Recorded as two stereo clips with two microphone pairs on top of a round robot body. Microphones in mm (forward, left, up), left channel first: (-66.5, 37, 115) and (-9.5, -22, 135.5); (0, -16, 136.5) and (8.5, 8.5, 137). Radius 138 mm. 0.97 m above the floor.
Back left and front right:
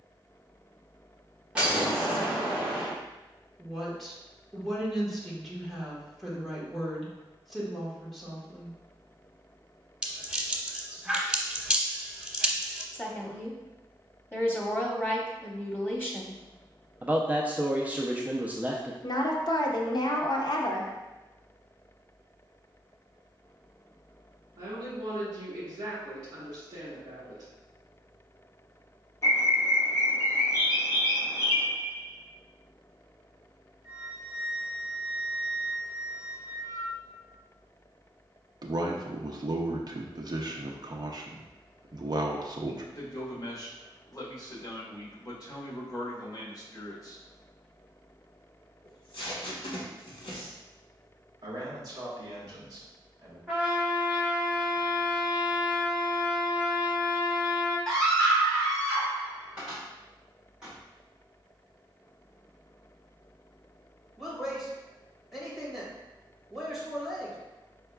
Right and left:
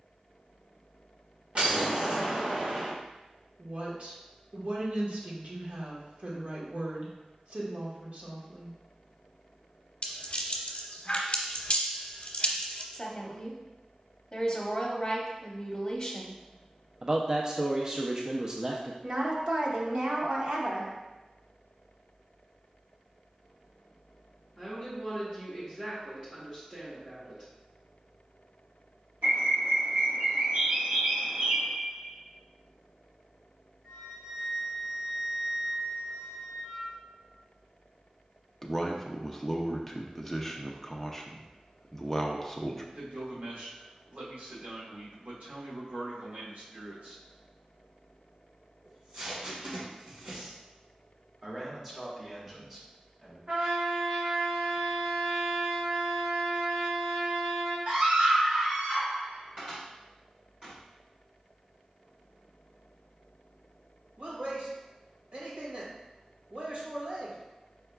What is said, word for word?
What what an instinct you have for the right word, said Lawford softly. Secondly, there is a royal right of mutilation. About that story, Sir Richmond was left at... Not a farthing now or ever. I only wanted you exactly to understand about it. The rifle was lowered to a position of caution, and the loud soldier... Then Gilgamesh, let me sit down and weep, but tell me regarding the land of spirits. I ran and stopped the engines, and... We'll race anything that wears four legs.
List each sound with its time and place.
1.6 s an explosion: 35° left, 1.4 m
3.6 s a woman speaking: 55° left, 1.3 m
10.0 s a rattle: 135° right, 1.1 m
12.9 s a woman speaking: 165° right, 0.9 m
17.0 s a man speaking: 40° left, 0.6 m
19.0 s a woman speaking: 115° left, 0.7 m
24.6 s a woman speaking: 5° left, 1.2 m
29.2 s a bird: 80° left, 1.5 m
33.8 s a flute: 70° left, 1.8 m
38.6 s a man speaking: 30° right, 0.6 m
43.0 s a man speaking: 95° left, 1.3 m
48.9 s tape being pulled: 120° left, 1.3 m
51.4 s a man speaking: straight ahead, 1.3 m
53.5 s a trumpet: 40° left, 1.9 m
57.9 s a scream: 65° left, 1.2 m
59.6 s a cupboard door: 15° left, 0.6 m
64.2 s a man speaking: 50° left, 1.7 m